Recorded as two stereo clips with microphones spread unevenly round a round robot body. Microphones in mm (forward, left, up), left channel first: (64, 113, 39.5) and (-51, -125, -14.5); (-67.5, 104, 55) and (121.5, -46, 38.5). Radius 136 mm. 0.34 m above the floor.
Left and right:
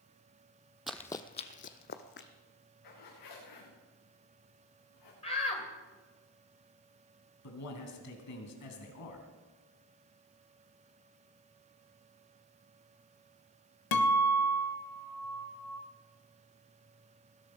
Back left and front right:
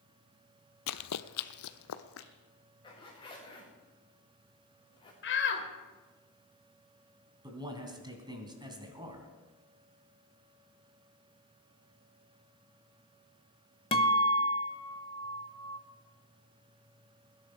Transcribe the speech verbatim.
But one has to take things as they are.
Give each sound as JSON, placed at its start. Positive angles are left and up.
{"t": 0.9, "sound": "running footsteps", "azimuth_deg": 150, "distance_m": 0.6}
{"t": 2.8, "sound": "a zipper", "azimuth_deg": 70, "distance_m": 6.5}
{"t": 5.2, "sound": "a shout", "azimuth_deg": 135, "distance_m": 1.8}
{"t": 7.4, "sound": "a man speaking", "azimuth_deg": 35, "distance_m": 3.0}
{"t": 13.9, "sound": "a guitar", "azimuth_deg": 75, "distance_m": 1.2}